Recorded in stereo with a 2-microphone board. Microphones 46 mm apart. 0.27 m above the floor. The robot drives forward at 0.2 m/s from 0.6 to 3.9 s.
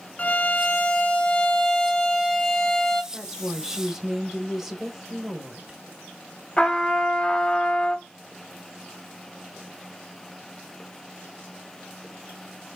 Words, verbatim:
That's why she's named Elizabeth Lord.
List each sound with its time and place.
0.2 s a violin: 35° left (ahead or behind), 0.5 m; by 3.0 s 20° left (ahead or behind), 0.9 m
3.1 s a woman speaking: 5° right (ahead or behind), 1.3 m
6.6 s a trumpet: 25° left (ahead or behind), 0.9 m